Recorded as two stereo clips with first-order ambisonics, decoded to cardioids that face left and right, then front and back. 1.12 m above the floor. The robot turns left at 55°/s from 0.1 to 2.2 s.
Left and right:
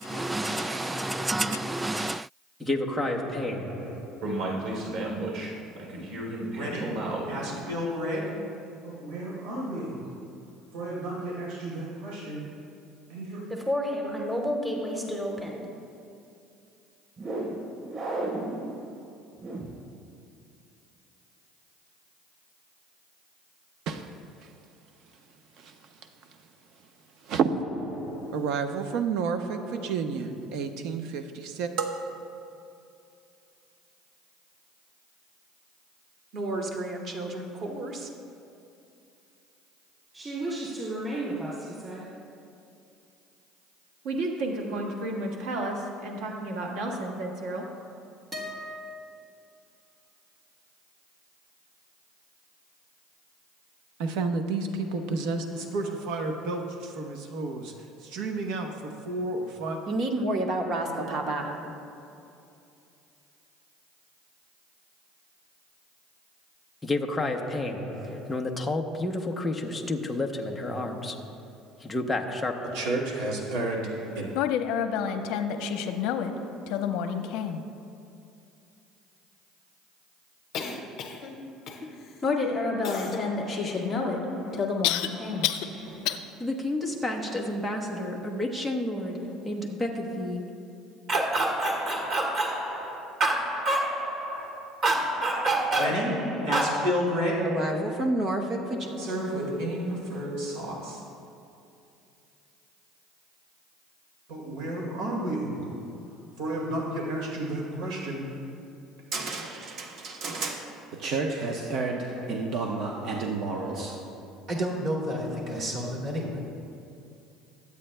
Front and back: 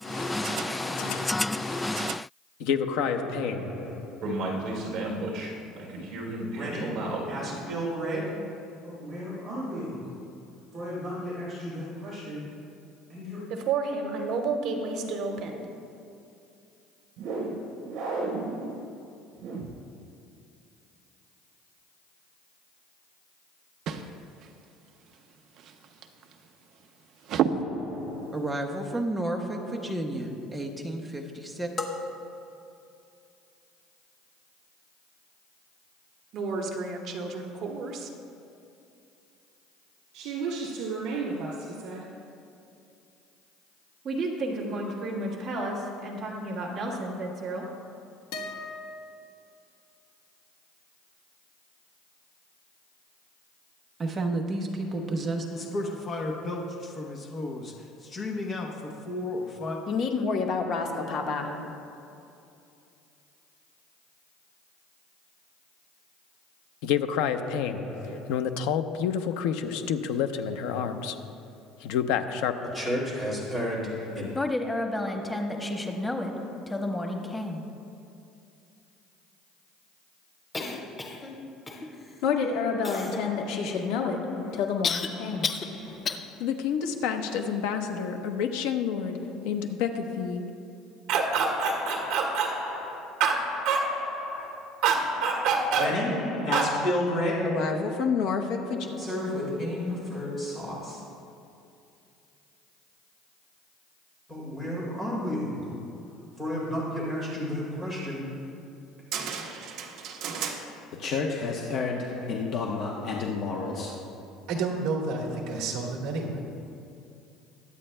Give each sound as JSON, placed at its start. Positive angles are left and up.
{"t": 2.6, "sound": "a man speaking", "azimuth_deg": -5, "distance_m": 1.0}
{"t": 4.2, "sound": "a man speaking", "azimuth_deg": -125, "distance_m": 3.5}
{"t": 6.5, "sound": "a man speaking", "azimuth_deg": -95, "distance_m": 3.5}
{"t": 8.8, "sound": "a man speaking", "azimuth_deg": -105, "distance_m": 4.0}
{"t": 13.5, "sound": "a woman speaking", "azimuth_deg": -175, "distance_m": 1.0}
{"t": 17.2, "sound": "a whoosh", "azimuth_deg": -150, "distance_m": 4.0}
{"t": 23.9, "sound": "a whoosh", "azimuth_deg": -135, "distance_m": 0.6}
{"t": 28.3, "sound": "a woman speaking", "azimuth_deg": -95, "distance_m": 0.7}
{"t": 31.8, "sound": "a bell", "azimuth_deg": -70, "distance_m": 0.9}
{"t": 36.3, "sound": "a woman speaking", "azimuth_deg": -140, "distance_m": 1.0}
{"t": 40.1, "sound": "a woman speaking", "azimuth_deg": -165, "distance_m": 2.5}
{"t": 44.0, "sound": "a woman speaking", "azimuth_deg": -115, "distance_m": 1.5}
{"t": 48.3, "sound": "a guitar", "azimuth_deg": -10, "distance_m": 1.5}
{"t": 54.0, "sound": "a woman speaking", "azimuth_deg": -110, "distance_m": 0.9}
{"t": 55.5, "sound": "a man speaking", "azimuth_deg": -65, "distance_m": 0.9}
{"t": 59.9, "sound": "a woman speaking", "azimuth_deg": -45, "distance_m": 1.0}
{"t": 66.8, "sound": "a man speaking", "azimuth_deg": 10, "distance_m": 0.6}
{"t": 72.6, "sound": "a man speaking", "azimuth_deg": -80, "distance_m": 2.0}
{"t": 74.3, "sound": "a woman speaking", "azimuth_deg": 85, "distance_m": 0.8}
{"t": 80.5, "sound": "a cough", "azimuth_deg": 75, "distance_m": 0.9}
{"t": 82.2, "sound": "a woman speaking", "azimuth_deg": 15, "distance_m": 1.7}
{"t": 84.8, "sound": "a cough", "azimuth_deg": 70, "distance_m": 0.7}
{"t": 86.4, "sound": "a woman speaking", "azimuth_deg": 0, "distance_m": 1.0}
{"t": 91.1, "sound": "a dog barking", "azimuth_deg": -145, "distance_m": 1.4}
{"t": 95.8, "sound": "a man speaking", "azimuth_deg": -50, "distance_m": 3.5}
{"t": 97.4, "sound": "a woman speaking", "azimuth_deg": -30, "distance_m": 0.9}
{"t": 99.0, "sound": "a woman speaking", "azimuth_deg": -75, "distance_m": 3.5}
{"t": 104.3, "sound": "a man speaking", "azimuth_deg": -80, "distance_m": 1.8}
{"t": 109.1, "sound": "a cupboard door", "azimuth_deg": -140, "distance_m": 1.0}
{"t": 110.9, "sound": "a man speaking", "azimuth_deg": -45, "distance_m": 0.9}
{"t": 114.5, "sound": "a man speaking", "azimuth_deg": -145, "distance_m": 1.6}